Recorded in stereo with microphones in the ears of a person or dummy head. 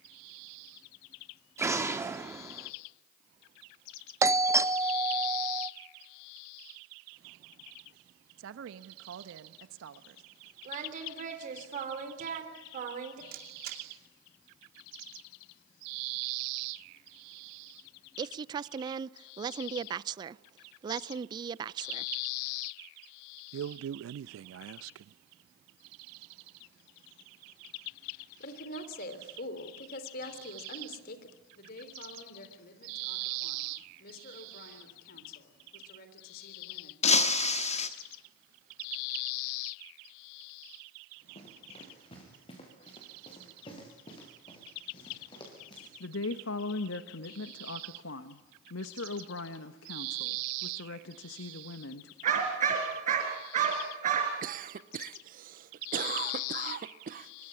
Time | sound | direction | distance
1.6 | an explosion | 15° right (ahead or behind) | 1.3 m
4.2 | a doorbell | 15° right (ahead or behind) | 0.5 m
8.4 | a woman speaking | 75° right (ahead or behind) | 1.1 m
10.7 | singing | 45° right (ahead or behind) | 3.5 m
13.3 | a camera shutter | 55° right (ahead or behind) | 2.5 m
18.2 | a woman speaking | 25° right (ahead or behind) | 0.5 m
23.5 | a man speaking | 85° right | 0.6 m
28.4 | a woman speaking | 60° left (ahead or behind) | 3 m
31.6 | a woman speaking | 60° left (ahead or behind) | 3.5 m
37.0 | breaking glass | 40° left (ahead or behind) | 1.1 m
41.4 | running footsteps | 40° left (ahead or behind) | 6 m
46.0 | a woman speaking | 80° left | 1.2 m
52.2 | a dog barking | 50° right (ahead or behind) | 3.5 m
54.4 | a cough | 45° right (ahead or behind) | 0.9 m